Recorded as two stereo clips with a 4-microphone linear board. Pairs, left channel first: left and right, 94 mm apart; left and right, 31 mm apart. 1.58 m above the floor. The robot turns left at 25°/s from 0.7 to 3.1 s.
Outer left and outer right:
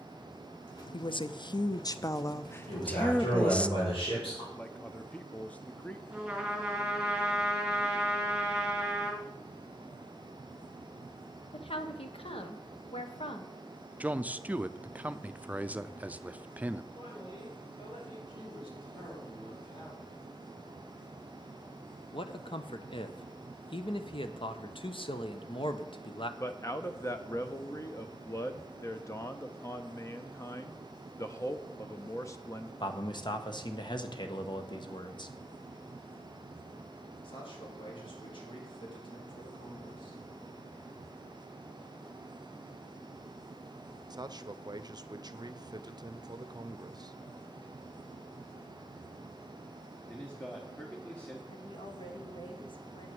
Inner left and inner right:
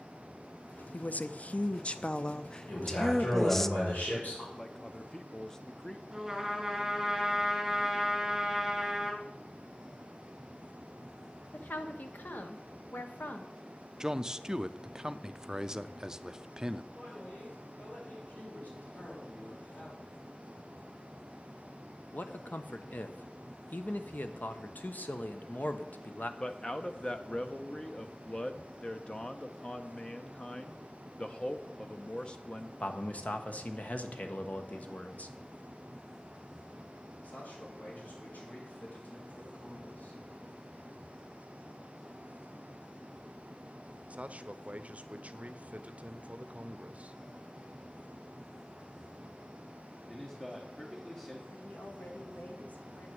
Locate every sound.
0.9 s a woman speaking: 65° left, 0.5 m; by 3.7 s 15° left, 0.5 m
2.7 s a man speaking: 80° left, 4.5 m; by 4.4 s 70° left (ahead or behind), 4.5 m
4.5 s a man speaking: 15° left (ahead or behind), 0.7 m
6.1 s a trumpet: 5° right (ahead or behind), 2.5 m
11.5 s a woman speaking: 80° left, 1.1 m
14.0 s a man speaking: 15° right (ahead or behind), 0.5 m
16.9 s a woman speaking: 85° left, 7 m
18.3 s a man speaking: 65° left (ahead or behind), 5.5 m
22.1 s a man speaking: 65° left (ahead or behind), 0.9 m
26.4 s a man speaking: 35° left (ahead or behind), 0.9 m
32.8 s a man speaking: 55° left (ahead or behind), 1.1 m
37.2 s a man speaking: 65° left (ahead or behind), 3.5 m
44.1 s a man speaking: 45° right (ahead or behind), 0.6 m
50.1 s a man speaking: 20° left (ahead or behind), 1.3 m
51.5 s a woman speaking: 60° left (ahead or behind), 1.8 m